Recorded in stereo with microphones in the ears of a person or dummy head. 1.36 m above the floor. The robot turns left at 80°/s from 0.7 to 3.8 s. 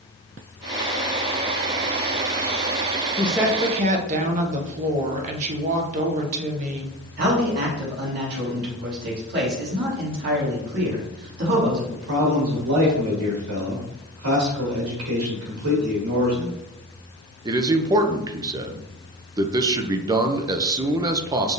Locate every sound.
3.2 s a woman speaking: 10° left, 1.0 m; by 6.9 s 40° right, 1.0 m
7.2 s a man speaking: 55° right (ahead or behind), 2 m
11.9 s a man speaking: 80° right, 2 m
17.4 s a man speaking: 25° right (ahead or behind), 0.5 m